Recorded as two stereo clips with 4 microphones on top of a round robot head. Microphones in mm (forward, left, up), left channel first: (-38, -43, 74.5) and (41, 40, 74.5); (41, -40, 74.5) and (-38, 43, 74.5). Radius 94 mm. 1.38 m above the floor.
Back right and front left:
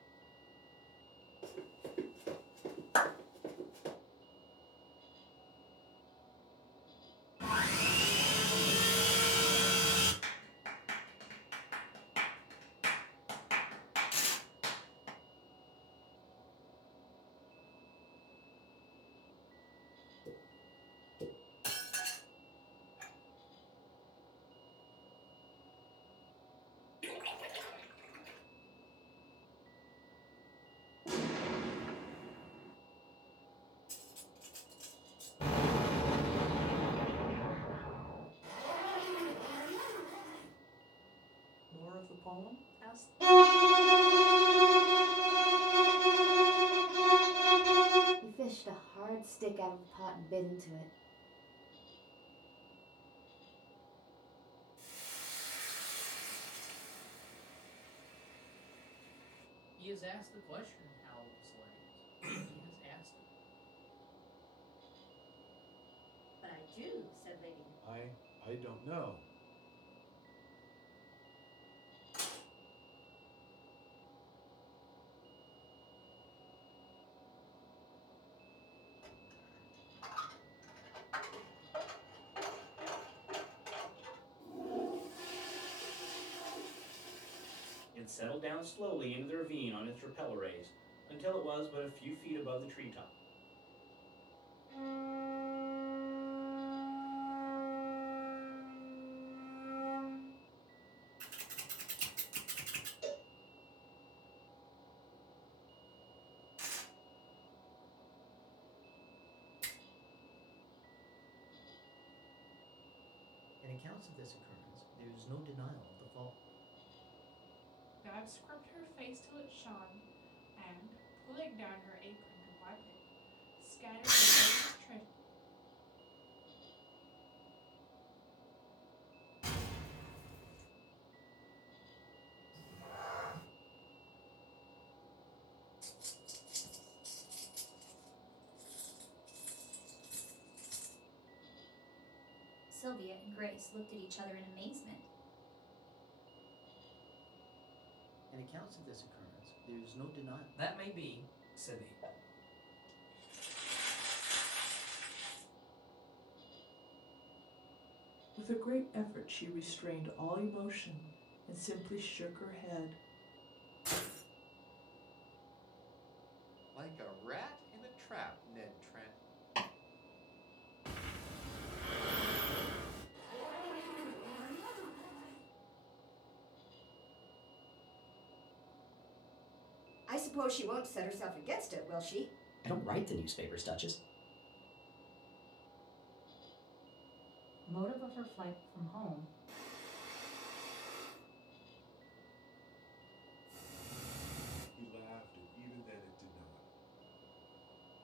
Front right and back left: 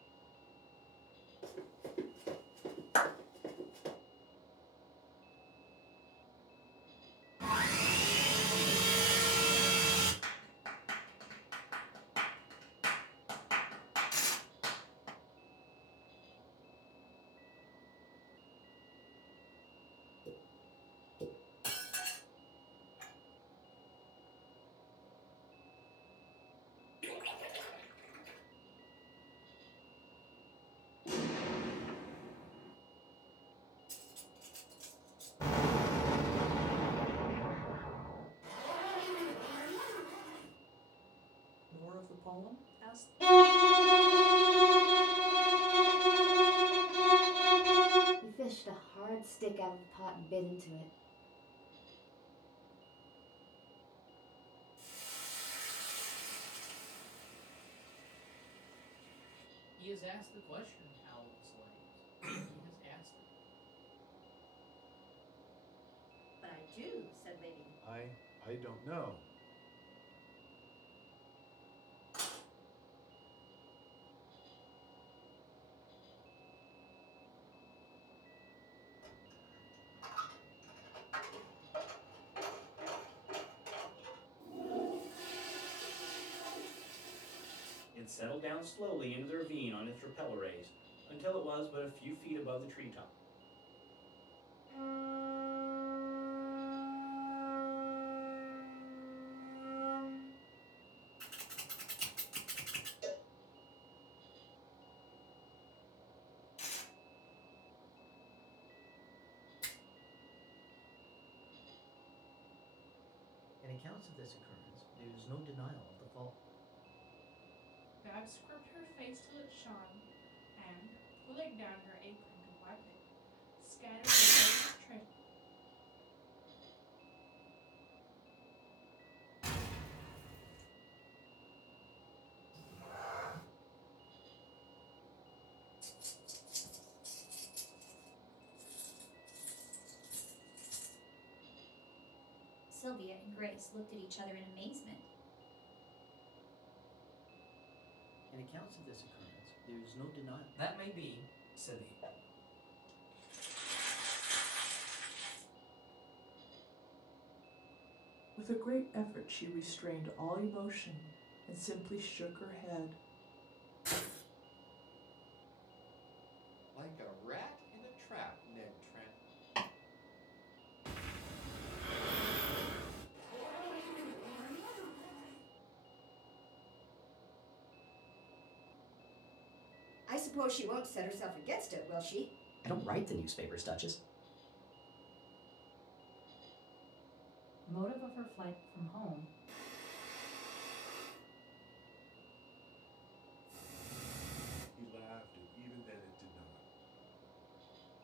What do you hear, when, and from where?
1.4 s running footsteps: 50° right, 1.7 m; by 4.0 s 135° right, 1.5 m
3.0 s a clap: 85° right, 0.6 m
7.4 s sawing: 160° right, 0.9 m
10.2 s a clap: 105° right, 0.6 m
14.1 s tearing paper: 105° right, 0.5 m
20.2 s a pop: 125° right, 1.6 m
21.6 s dishes clattering: 95° right, 1.0 m
23.0 s a clink: 55° right, 1.3 m
27.0 s a splash: 55° right, 1.6 m
31.1 s an explosion: 40° right, 0.9 m
33.9 s cutlery clinking: 145° right, 1.0 m
35.4 s an explosion: 110° right, 1.1 m
38.4 s a zipper: 15° right, 1.5 m
41.7 s a woman speaking: 150° left, 0.6 m
43.2 s a violin: 20° right, 1.1 m
48.2 s a woman speaking: 20° right, 0.8 m
54.8 s frying: 65° right, 1.6 m
59.8 s a man speaking: 55° right, 1.4 m
62.2 s throat clearing: 15° left, 1.3 m
66.4 s a woman speaking: 135° right, 1.0 m
67.8 s a man speaking: 50° left, 0.6 m
72.1 s dishes clattering: 130° right, 1.0 m
79.0 s a dropped coin: 50° right, 1.8 m
84.4 s a toilet flushing: 160° left, 0.7 m
87.9 s a man speaking: 60° right, 1.3 m
94.7 s a flute: 145° left, 1.0 m
101.2 s scissors: 40° left, 0.7 m
103.0 s a cowbell: 140° left, 1.1 m
106.6 s tearing paper: 25° right, 0.6 m
109.6 s a finger snap: 15° left, 0.8 m
113.6 s a man speaking: 35° left, 0.6 m
118.0 s a woman speaking: 55° right, 1.6 m
124.0 s a drill: 165° left, 0.6 m
129.4 s an explosion: 135° right, 1.4 m
132.5 s a cat meowing: 140° right, 1.6 m
135.8 s a dropped coin: 50° right, 1.9 m
142.7 s a woman speaking: 10° right, 1.0 m
148.3 s a man speaking: 5° right, 0.6 m
150.6 s a man speaking: 65° right, 1.3 m
152.0 s crumpling: 125° right, 1.1 m
158.4 s a woman speaking: 115° right, 0.8 m
163.8 s a gunshot: 40° right, 1.7 m
166.7 s a man speaking: 40° right, 0.7 m
169.6 s chopping: 125° right, 1.2 m
170.8 s breathing: 115° left, 0.9 m
173.1 s a zipper: 60° right, 0.8 m
180.1 s a woman speaking: 135° left, 0.9 m
182.6 s a man speaking: 110° right, 0.7 m
187.7 s a woman speaking: 30° right, 1.1 m
189.5 s breathing: 110° left, 0.6 m
194.8 s a man speaking: 130° right, 1.2 m